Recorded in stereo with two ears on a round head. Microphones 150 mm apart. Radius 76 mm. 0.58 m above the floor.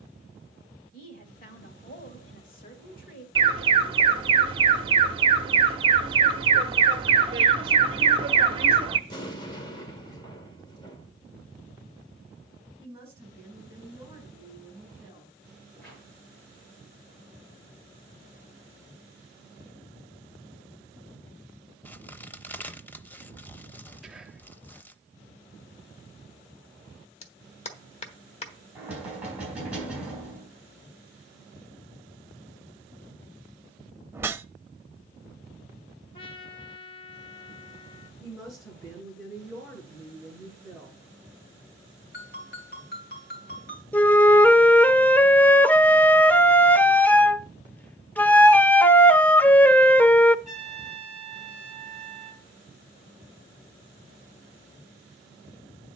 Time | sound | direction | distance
0.9 | a woman speaking | 50° left (ahead or behind) | 2 m
3.4 | an alarm | 30° right (ahead or behind) | 0.9 m
9.1 | an explosion | 25° left (ahead or behind) | 2 m
12.8 | a woman speaking | 15° right (ahead or behind) | 4.5 m
15.7 | a whoosh | 5° left (ahead or behind) | 6.5 m
21.9 | a crack | 10° left (ahead or behind) | 0.8 m
24.0 | whispering | 5° right (ahead or behind) | 0.7 m
27.2 | a clap | 40° left (ahead or behind) | 1.1 m
28.8 | knocking | 10° right (ahead or behind) | 4 m
34.1 | a whoosh | 15° right (ahead or behind) | 0.5 m
36.1 | a trumpet | 30° left (ahead or behind) | 1.4 m
38.2 | a woman speaking | centre (ahead or behind) | 7 m
42.1 | a ringtone | 60° left (ahead or behind) | 2.5 m
43.9 | a flute | 10° left (ahead or behind) | 0.5 m
50.5 | a trumpet | 5° right (ahead or behind) | 6 m